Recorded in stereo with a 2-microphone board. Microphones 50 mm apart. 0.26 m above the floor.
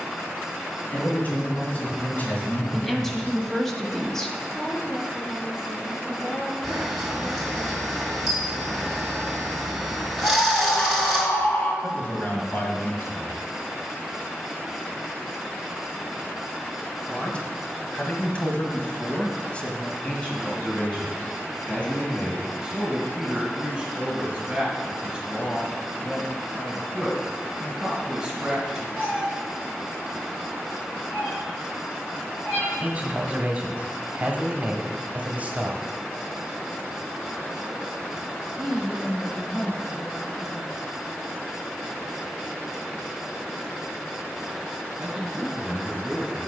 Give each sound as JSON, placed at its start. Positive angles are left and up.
{"t": 0.9, "sound": "a man speaking", "side_deg": 35, "distance_m": 2.0}
{"t": 2.7, "sound": "a woman speaking", "side_deg": 10, "distance_m": 1.2}
{"t": 4.5, "sound": "a woman speaking", "side_deg": 30, "distance_m": 2.0}
{"t": 6.6, "sound": "a camera shutter", "side_deg": 0, "distance_m": 2.0}
{"t": 10.2, "sound": "a scream", "side_deg": 45, "distance_m": 2.0}
{"t": 11.8, "sound": "a man speaking", "side_deg": 40, "distance_m": 1.6}
{"t": 17.1, "sound": "a man speaking", "side_deg": 25, "distance_m": 1.2}
{"t": 20.0, "sound": "a man speaking", "side_deg": 25, "distance_m": 2.5}
{"t": 22.6, "sound": "a man speaking", "side_deg": -15, "distance_m": 2.0}
{"t": 29.0, "sound": "a cat meowing", "side_deg": 30, "distance_m": 4.0}
{"t": 32.8, "sound": "a man speaking", "side_deg": -30, "distance_m": 1.3}
{"t": 38.6, "sound": "a woman speaking", "side_deg": 20, "distance_m": 1.0}
{"t": 45.0, "sound": "a man speaking", "side_deg": -20, "distance_m": 2.0}